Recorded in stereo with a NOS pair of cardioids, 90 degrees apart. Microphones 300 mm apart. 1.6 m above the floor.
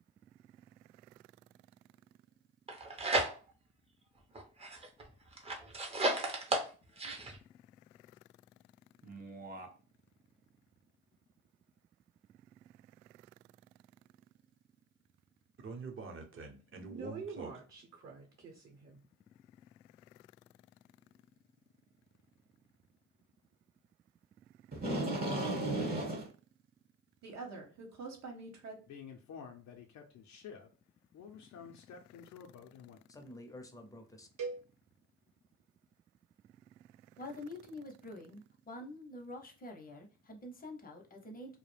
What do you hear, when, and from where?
2.7 s tearing paper: 20° right, 0.6 m
9.0 s a man speaking: 30° right, 1.0 m
15.6 s a man speaking: 45° right, 0.8 m
16.9 s a woman speaking: 45° right, 0.8 m
24.7 s tape being pulled: 30° right, 1.2 m
27.2 s a woman speaking: 65° right, 1.0 m
28.9 s a man speaking: 65° left, 0.5 m
33.1 s a man speaking: 10° left, 0.6 m
34.4 s a cowbell: 65° right, 0.9 m
37.2 s a woman speaking: 30° left, 0.7 m